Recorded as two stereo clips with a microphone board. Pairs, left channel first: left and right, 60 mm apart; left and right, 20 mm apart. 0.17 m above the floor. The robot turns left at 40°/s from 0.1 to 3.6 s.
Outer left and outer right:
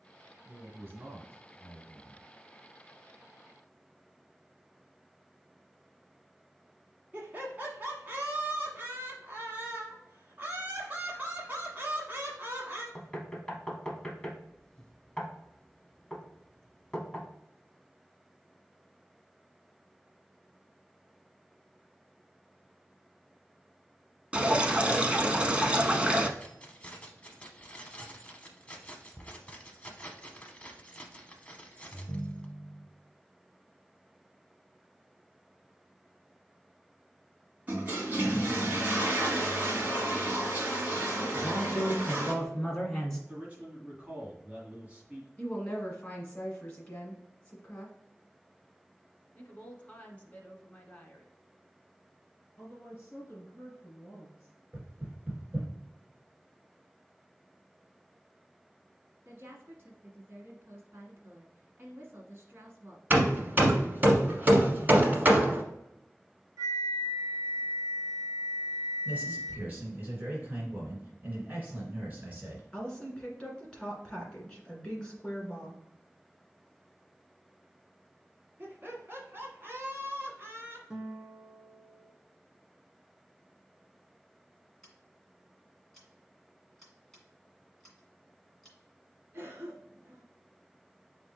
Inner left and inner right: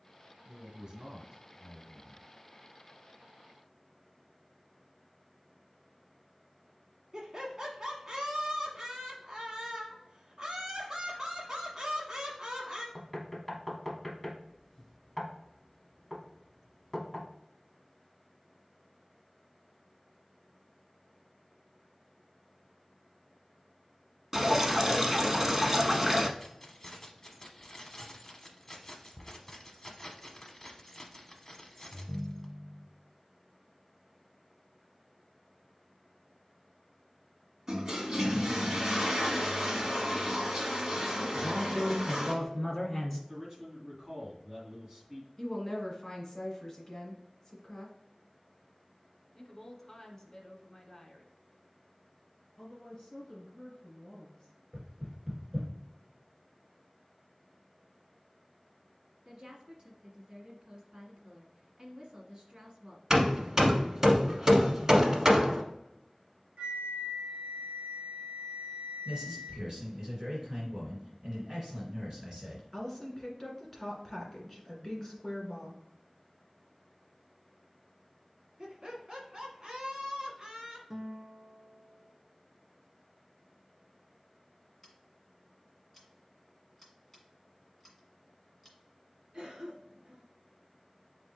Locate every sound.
0.5 s a man speaking: 40° right, 1.8 m; by 2.2 s 110° right, 1.8 m
7.1 s laughter: 30° right (ahead or behind), 1.3 m
12.9 s knocking: 15° left (ahead or behind), 0.7 m
24.3 s dripping: 20° right (ahead or behind), 0.7 m
26.4 s keys jangling: 20° left (ahead or behind), 0.8 m
31.9 s a ringtone: 40° left (ahead or behind), 2 m
37.7 s a toilet flushing: 25° right (ahead or behind), 1.7 m
41.3 s a man speaking: 10° left (ahead or behind), 1.6 m
43.3 s a man speaking: 20° right (ahead or behind), 1.9 m
45.4 s a woman speaking: 20° left (ahead or behind), 1.8 m
49.4 s a woman speaking: 25° left (ahead or behind), 1.4 m
52.6 s a woman speaking: 25° left (ahead or behind), 2.0 m
54.7 s knocking: 25° right (ahead or behind), 2 m
59.2 s a woman speaking: 45° right (ahead or behind), 1.6 m
63.1 s hammering: 35° right (ahead or behind), 1.3 m
66.6 s a flute: 75° right (ahead or behind), 0.8 m
69.0 s a man speaking: 30° right (ahead or behind), 2.0 m
72.7 s a woman speaking: 15° left (ahead or behind), 2.0 m
78.6 s laughter: 40° right (ahead or behind), 1.7 m
80.9 s a guitar: 10° right (ahead or behind), 0.7 m
84.8 s scissors: 10° left (ahead or behind), 1.8 m
89.3 s a cough: 45° right (ahead or behind), 1.6 m